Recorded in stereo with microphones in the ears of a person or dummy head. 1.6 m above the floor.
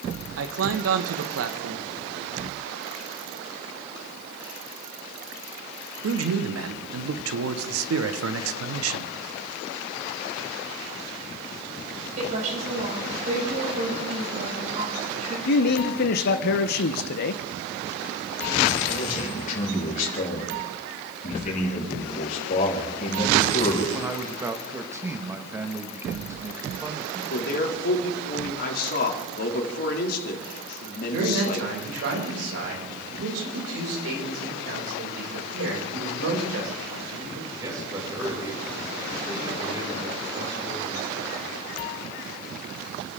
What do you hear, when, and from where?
0.4 s a man speaking: 75° right (ahead or behind), 1.4 m
6.0 s a man speaking: 80° right, 1.5 m
12.2 s a woman speaking: 45° right (ahead or behind), 8.5 m
15.5 s a man speaking: 60° left (ahead or behind), 1.0 m
18.9 s a man speaking: 40° left (ahead or behind), 6 m
23.9 s a man speaking: 10° right (ahead or behind), 1.5 m
27.3 s a man speaking: 50° left (ahead or behind), 3 m
31.1 s a man speaking: 85° right, 7 m
37.5 s a man speaking: 25° right (ahead or behind), 7 m